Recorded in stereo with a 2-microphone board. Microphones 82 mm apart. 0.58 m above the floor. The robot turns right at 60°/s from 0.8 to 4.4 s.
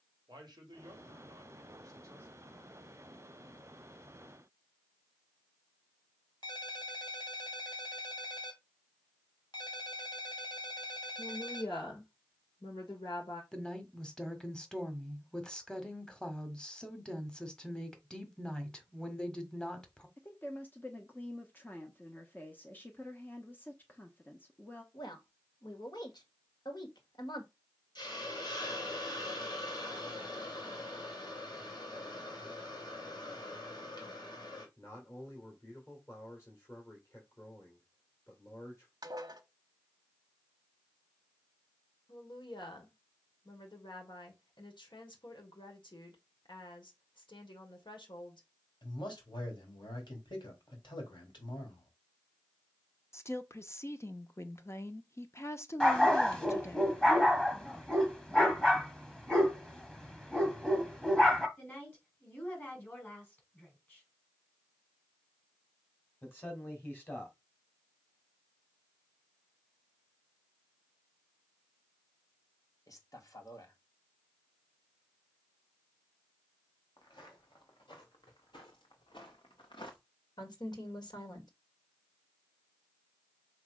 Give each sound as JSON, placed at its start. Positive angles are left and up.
{"t": 0.3, "sound": "a man speaking", "azimuth_deg": -115, "distance_m": 2.5}
{"t": 6.4, "sound": "a ringtone", "side_deg": 60, "distance_m": 1.7}
{"t": 11.2, "sound": "a woman speaking", "side_deg": 65, "distance_m": 1.8}
{"t": 13.5, "sound": "a woman speaking", "side_deg": 10, "distance_m": 1.5}
{"t": 20.2, "sound": "a woman speaking", "side_deg": 20, "distance_m": 1.0}
{"t": 24.9, "sound": "a woman speaking", "side_deg": 55, "distance_m": 1.9}
{"t": 27.9, "sound": "a hiss", "side_deg": 60, "distance_m": 2.5}
{"t": 34.8, "sound": "a man speaking", "side_deg": 35, "distance_m": 2.0}
{"t": 39.0, "sound": "dishes clattering", "side_deg": -50, "distance_m": 0.9}
{"t": 42.1, "sound": "a woman speaking", "side_deg": 70, "distance_m": 1.5}
{"t": 48.8, "sound": "a man speaking", "side_deg": 65, "distance_m": 3.0}
{"t": 53.1, "sound": "a woman speaking", "side_deg": 35, "distance_m": 0.8}
{"t": 55.8, "sound": "a dog barking", "side_deg": 10, "distance_m": 1.4}
{"t": 61.6, "sound": "a woman speaking", "side_deg": 25, "distance_m": 4.0}
{"t": 66.2, "sound": "a man speaking", "side_deg": 25, "distance_m": 3.0}
{"t": 72.9, "sound": "a man speaking", "side_deg": 45, "distance_m": 1.6}
{"t": 77.0, "sound": "footsteps", "side_deg": 65, "distance_m": 3.5}
{"t": 80.4, "sound": "a woman speaking", "side_deg": 60, "distance_m": 2.5}